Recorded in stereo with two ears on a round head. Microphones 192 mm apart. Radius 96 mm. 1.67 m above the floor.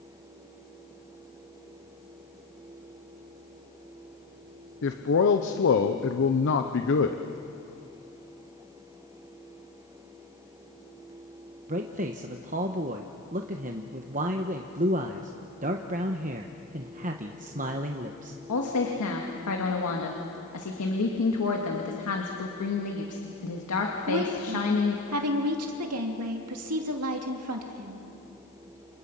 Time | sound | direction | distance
4.8 | a man speaking | 60° left (ahead or behind) | 1.0 m
11.7 | a man speaking | 35° right (ahead or behind) | 1.0 m
18.5 | a woman speaking | 80° left | 2 m
24.1 | a woman speaking | 80° right | 2.5 m